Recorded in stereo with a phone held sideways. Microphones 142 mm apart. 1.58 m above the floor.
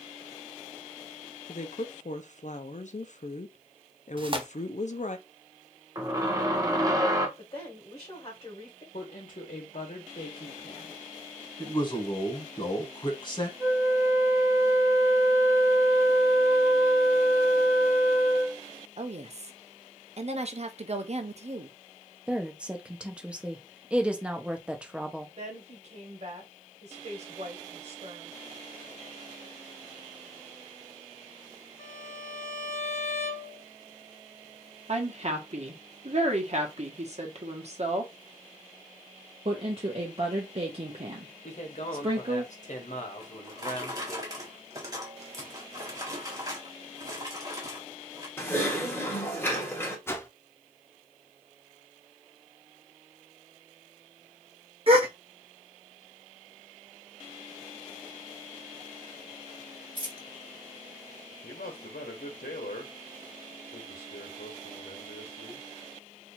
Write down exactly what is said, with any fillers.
They put forth flowers and fruit, and when the fruit was ripe, but then we shall have to refill it into a buttered baking pan. It was a low, dull, quick set. Oh yes, and then I should have to go again with you. Bird said contemptuously, "It is not worth the trouble." Then he came back, his face white and stern. "I'm happy, very happy," he said to himself. Put into a buttered baking pan. We had gone Sprinkle. perhaps ten miles when the ground shifted. You must have been a good tailor, said the Scarecrow enviously.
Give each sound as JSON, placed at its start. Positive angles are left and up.
{"t": 1.5, "sound": "a woman speaking", "side_deg": 55, "distance_m": 0.5}
{"t": 4.2, "sound": "tearing paper", "side_deg": -35, "distance_m": 0.6}
{"t": 6.0, "sound": "a squeak", "side_deg": -25, "distance_m": 0.7}
{"t": 7.4, "sound": "a woman speaking", "side_deg": 35, "distance_m": 1.3}
{"t": 8.9, "sound": "a woman speaking", "side_deg": 70, "distance_m": 1.1}
{"t": 11.6, "sound": "a man speaking", "side_deg": 35, "distance_m": 1.4}
{"t": 13.6, "sound": "a flute", "side_deg": -20, "distance_m": 1.5}
{"t": 19.0, "sound": "a woman speaking", "side_deg": -50, "distance_m": 0.6}
{"t": 22.3, "sound": "a woman speaking", "side_deg": -5, "distance_m": 0.5}
{"t": 25.4, "sound": "a woman speaking", "side_deg": -50, "distance_m": 1.3}
{"t": 31.8, "sound": "a violin", "side_deg": 60, "distance_m": 1.0}
{"t": 34.9, "sound": "a woman speaking", "side_deg": -50, "distance_m": 1.0}
{"t": 39.5, "sound": "a woman speaking", "side_deg": -40, "distance_m": 0.7}
{"t": 41.4, "sound": "a man speaking", "side_deg": 55, "distance_m": 1.0}
{"t": 43.2, "sound": "a drawer", "side_deg": -25, "distance_m": 1.4}
{"t": 48.4, "sound": "typing on a keyboard", "side_deg": 15, "distance_m": 1.3}
{"t": 50.1, "sound": "a whoosh", "side_deg": 15, "distance_m": 0.6}
{"t": 54.9, "sound": "a gasp", "side_deg": -40, "distance_m": 0.9}
{"t": 60.0, "sound": "a dropped coin", "side_deg": 30, "distance_m": 1.5}
{"t": 61.4, "sound": "a man speaking", "side_deg": 85, "distance_m": 1.1}